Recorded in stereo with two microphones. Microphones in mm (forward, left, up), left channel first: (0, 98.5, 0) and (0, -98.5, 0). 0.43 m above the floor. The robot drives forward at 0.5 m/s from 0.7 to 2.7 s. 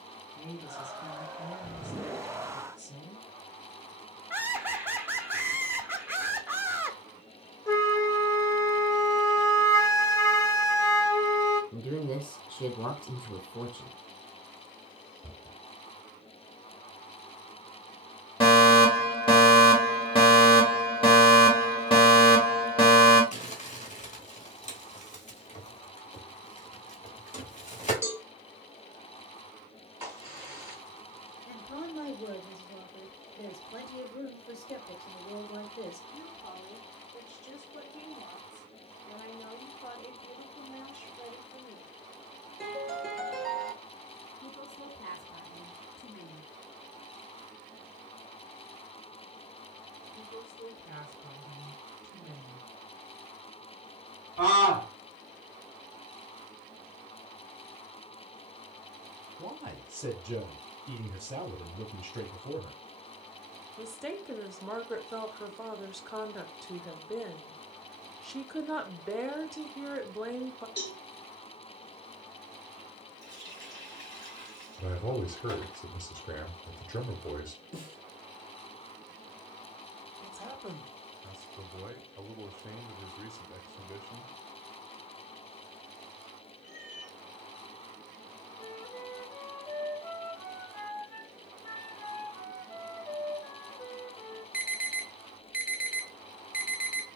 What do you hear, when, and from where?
0.3 s a woman speaking: 65° left (ahead or behind), 3 m; by 3.3 s 75° left (ahead or behind), 2.5 m
4.3 s laughter: 10° right (ahead or behind), 0.8 m
7.7 s a flute: 15° left (ahead or behind), 0.7 m
11.7 s a man speaking: 25° left (ahead or behind), 1.2 m
15.2 s a cupboard door: 15° right (ahead or behind), 3 m
18.4 s a fire alarm: 30° left (ahead or behind), 1.9 m
23.3 s crumpling: 40° left (ahead or behind), 1.3 m
28.0 s a cowbell: 15° right (ahead or behind), 1.1 m
30.0 s a crack: 15° right (ahead or behind), 3.5 m
31.5 s a woman speaking: 55° left (ahead or behind), 1.4 m
36.1 s a woman speaking: 40° left (ahead or behind), 1.5 m
42.6 s a piano: centre (ahead or behind), 1.4 m
44.4 s a woman speaking: 65° left (ahead or behind), 3.5 m
50.1 s a woman speaking: 65° left (ahead or behind), 3.5 m
54.4 s a scream: 65° left (ahead or behind), 2.5 m
59.4 s a man speaking: 30° right (ahead or behind), 1.1 m
63.8 s a woman speaking: centre (ahead or behind), 1.0 m
70.8 s a cowbell: 60° left (ahead or behind), 2 m
73.2 s a running tap: 20° right (ahead or behind), 2.5 m
74.8 s a man speaking: 45° left (ahead or behind), 1.1 m
77.7 s a snare drum: 50° left (ahead or behind), 1.8 m
80.2 s a man speaking: 15° right (ahead or behind), 0.7 m
86.6 s a cat meowing: 40° left (ahead or behind), 0.7 m
88.6 s a flute: 10° left (ahead or behind), 1.3 m
94.5 s an alarm: 50° left (ahead or behind), 1.0 m